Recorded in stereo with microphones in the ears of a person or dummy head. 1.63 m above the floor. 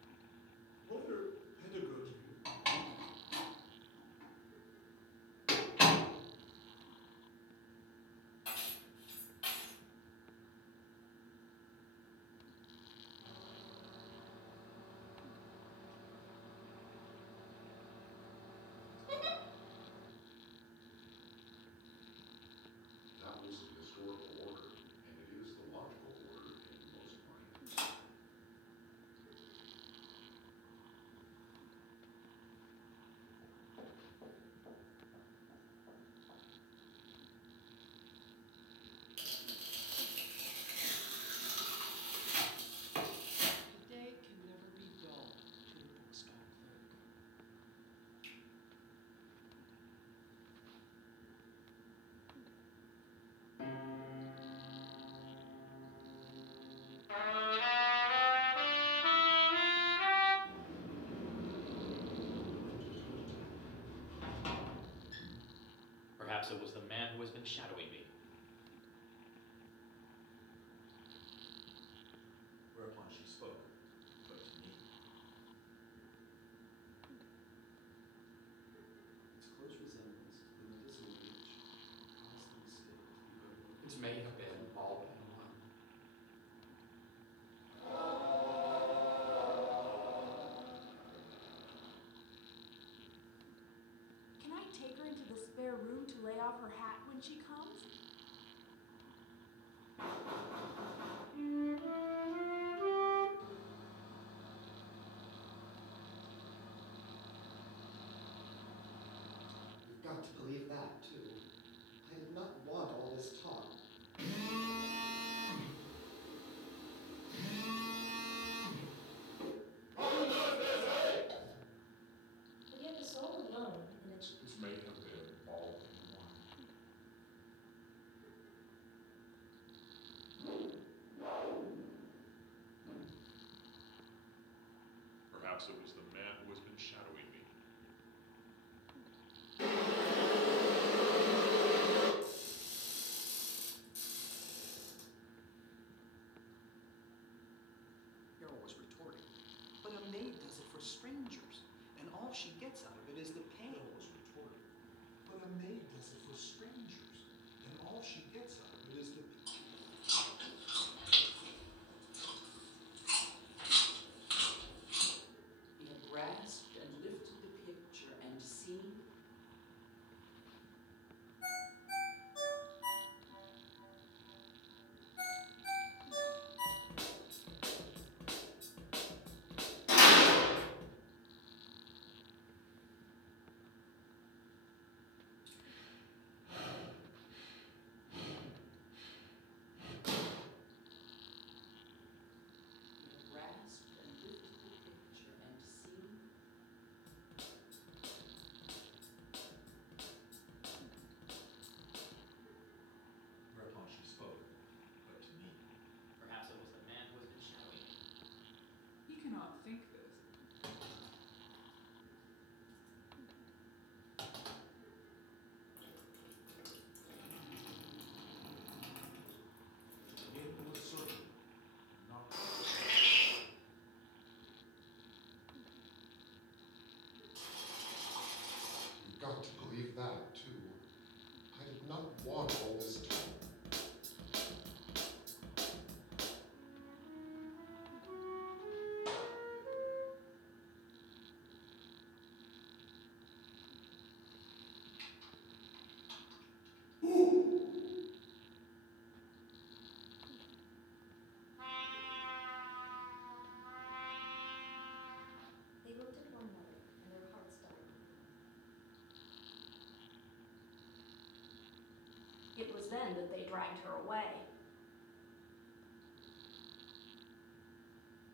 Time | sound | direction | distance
0.8 | a man speaking | 60° left (ahead or behind) | 1.8 m
2.5 | a door slam | 5° left (ahead or behind) | 1.1 m
8.4 | keys jangling | 40° left (ahead or behind) | 1.7 m
13.2 | a microwave | 55° left (ahead or behind) | 1.0 m
19.1 | a giggle | 35° right (ahead or behind) | 0.6 m
23.1 | a man speaking | 50° left (ahead or behind) | 1.6 m
27.7 | a splash | 40° left (ahead or behind) | 1.0 m
33.4 | knocking | 20° left (ahead or behind) | 1.5 m
39.2 | tearing paper | 40° right (ahead or behind) | 0.7 m
43.7 | a woman speaking | 35° right (ahead or behind) | 0.6 m
48.2 | a finger snap | 20° right (ahead or behind) | 1.7 m
53.6 | a piano | 85° left | 0.7 m
57.1 | a trumpet | 55° left (ahead or behind) | 0.8 m
60.5 | a sliding door | 35° left (ahead or behind) | 0.7 m
66.2 | a man speaking | 10° left (ahead or behind) | 0.7 m
72.7 | a man speaking | 25° right (ahead or behind) | 0.5 m
79.3 | a man speaking | centre (ahead or behind) | 1.9 m
83.8 | a man speaking | 50° right (ahead or behind) | 1.2 m
87.7 | singing | 45° left (ahead or behind) | 1.2 m
94.4 | a woman speaking | 65° left (ahead or behind) | 0.5 m
100.0 | knocking | 10° right (ahead or behind) | 1.2 m
101.3 | a flute | 55° right (ahead or behind) | 0.7 m
103.4 | a microwave | 45° left (ahead or behind) | 0.7 m
109.8 | a man speaking | 55° right (ahead or behind) | 1.2 m
114.2 | a phone buzzing | 10° right (ahead or behind) | 0.7 m
119.9 | a shout | 15° right (ahead or behind) | 1.5 m
121.3 | a dropped coin | 25° right (ahead or behind) | 1.8 m
122.7 | a woman speaking | 35° left (ahead or behind) | 1.6 m
124.4 | a man speaking | 10° left (ahead or behind) | 1.7 m
130.3 | a whoosh | centre (ahead or behind) | 0.6 m
135.3 | a man speaking | 55° right (ahead or behind) | 0.6 m
139.6 | boiling | 50° left (ahead or behind) | 1.3 m
142.2 | crushing | 35° left (ahead or behind) | 0.8 m
148.4 | a man speaking | 5° left (ahead or behind) | 0.5 m
153.7 | a man speaking | 60° left (ahead or behind) | 1.9 m
159.5 | chewing | 5° right (ahead or behind) | 1.7 m
165.8 | a woman speaking | 60° left (ahead or behind) | 0.9 m
171.4 | a ringtone | 35° left (ahead or behind) | 1.2 m
176.7 | a snare drum | 10° left (ahead or behind) | 0.6 m
179.9 | a door slam | 65° left (ahead or behind) | 0.8 m
185.5 | breathing | 30° right (ahead or behind) | 1.8 m
190.0 | an explosion | 55° right (ahead or behind) | 0.5 m
193.0 | a woman speaking | 15° right (ahead or behind) | 1.8 m
197.1 | a snare drum | 40° left (ahead or behind) | 0.6 m
203.5 | a man speaking | 10° left (ahead or behind) | 1.4 m
206.2 | a man speaking | 15° right (ahead or behind) | 1.3 m
209.1 | a woman speaking | 60° left (ahead or behind) | 0.8 m
210.6 | a clunk | 25° right (ahead or behind) | 0.5 m
215.8 | dripping | 15° left (ahead or behind) | 1.2 m
220.2 | a man speaking | 45° left (ahead or behind) | 0.6 m
222.3 | a bird | 60° left (ahead or behind) | 0.7 m
227.3 | boiling | 40° right (ahead or behind) | 1.8 m
229.0 | a man speaking | centre (ahead or behind) | 1.9 m
232.2 | a snare drum | 65° right (ahead or behind) | 0.6 m
236.5 | a flute | 35° right (ahead or behind) | 0.5 m
239.1 | a gunshot | 5° left (ahead or behind) | 0.7 m
245.0 | typing on a keyboard | 10° right (ahead or behind) | 1.6 m
247.0 | a shout | 45° left (ahead or behind) | 0.8 m
251.6 | a trumpet | 20° right (ahead or behind) | 0.5 m
255.8 | a woman speaking | 40° left (ahead or behind) | 1.1 m
262.6 | a woman speaking | 20° left (ahead or behind) | 0.8 m